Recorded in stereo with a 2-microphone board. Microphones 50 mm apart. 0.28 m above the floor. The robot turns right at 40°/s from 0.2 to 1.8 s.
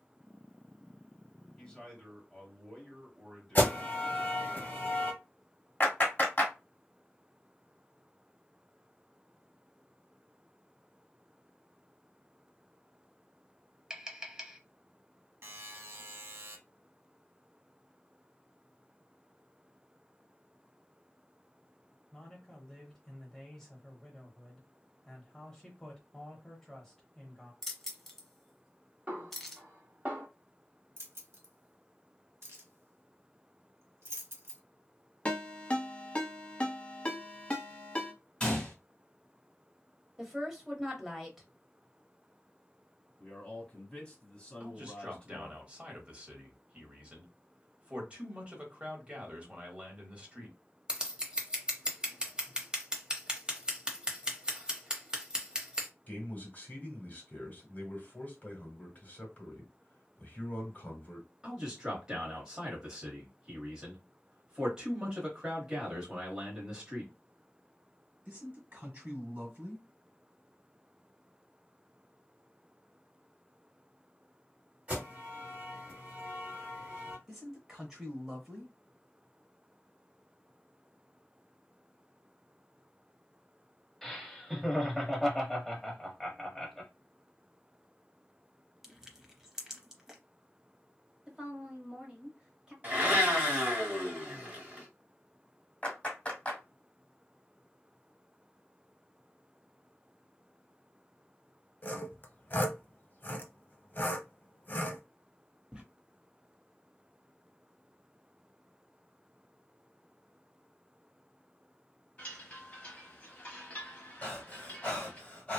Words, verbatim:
He's either a lawyer or a diplomat. Monica lived in the days of her widowhood, and how she put all her trust in God. The first would not light. We are all convinced that the sun I'll will just rise drop down outside of the city, he reasoned, for too much of a crowd gathers when I land in the street. Game was exceedingly scarce, and they were forced by hunger to separate. A Huron convert. I'll just drop down outside of the city, he reasoned, for too much of a crowd gathers when I land in the street. Isn't the country lovely? Isn't the country lovely? The following morning, Captain...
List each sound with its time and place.
1.6 s a man speaking: 15° left (ahead or behind), 1.9 m; by 4.1 s 10° left (ahead or behind), 1.9 m
3.5 s an alarm: 35° left (ahead or behind), 1.1 m
5.8 s a clap: 35° left (ahead or behind), 1.4 m
13.9 s tapping: 15° right (ahead or behind), 0.6 m
15.4 s a buzzer: 55° right (ahead or behind), 0.7 m
22.1 s a man speaking: 10° left (ahead or behind), 0.9 m
27.6 s keys jangling: 5° left (ahead or behind), 0.9 m
29.1 s a snare drum: 30° right (ahead or behind), 1.5 m
31.0 s keys jangling: 60° right (ahead or behind), 1.2 m
35.2 s a ringtone: 25° left (ahead or behind), 0.7 m
38.4 s a gunshot: 20° left (ahead or behind), 1.9 m
40.2 s a woman speaking: 10° right (ahead or behind), 0.9 m
43.2 s a man speaking: 20° left (ahead or behind), 2.0 m
44.6 s a man speaking: 25° right (ahead or behind), 1.1 m
50.9 s scissors: 20° right (ahead or behind), 0.8 m
56.1 s a man speaking: 35° left (ahead or behind), 1.4 m
61.4 s a man speaking: 15° right (ahead or behind), 1.1 m
68.2 s a man speaking: 40° right (ahead or behind), 1.8 m
74.9 s an alarm: 25° right (ahead or behind), 1.5 m
77.3 s a man speaking: 10° right (ahead or behind), 0.9 m
84.0 s laughter: 5° left (ahead or behind), 1.0 m
88.8 s crushing: 10° right (ahead or behind), 0.6 m
91.3 s a woman speaking: 20° right (ahead or behind), 1.2 m
92.8 s a blender: 35° right (ahead or behind), 2.0 m
95.8 s a clap: 25° left (ahead or behind), 1.7 m
101.8 s sawing: 40° left (ahead or behind), 0.6 m
105.7 s a squeak: 20° right (ahead or behind), 0.6 m
112.2 s a chime: 30° left (ahead or behind), 1.0 m
114.2 s breathing: 30° left (ahead or behind), 1.7 m